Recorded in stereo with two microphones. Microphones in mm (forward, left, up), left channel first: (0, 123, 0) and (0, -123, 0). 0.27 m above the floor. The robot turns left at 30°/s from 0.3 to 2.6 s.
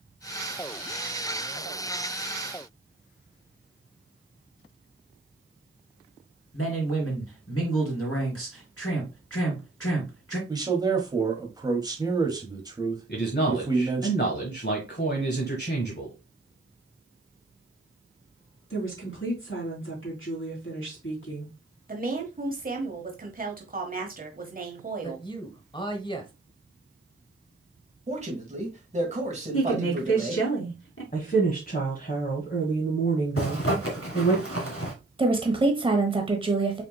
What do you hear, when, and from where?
6.5 s a man speaking: 70° left (ahead or behind), 3 m
10.5 s a man speaking: 15° right (ahead or behind), 1.2 m
13.1 s a man speaking: 45° left (ahead or behind), 1.3 m
18.7 s a woman speaking: 55° left (ahead or behind), 2.5 m
21.9 s a woman speaking: 35° right (ahead or behind), 1.3 m
25.0 s a man speaking: 20° left (ahead or behind), 0.9 m
28.1 s a man speaking: 30° right (ahead or behind), 1.6 m
29.5 s a woman speaking: 55° left (ahead or behind), 2.5 m
31.1 s a woman speaking: 40° left (ahead or behind), 1.8 m
33.4 s a zipper: 65° left (ahead or behind), 1.5 m
35.2 s a woman speaking: 20° right (ahead or behind), 1.0 m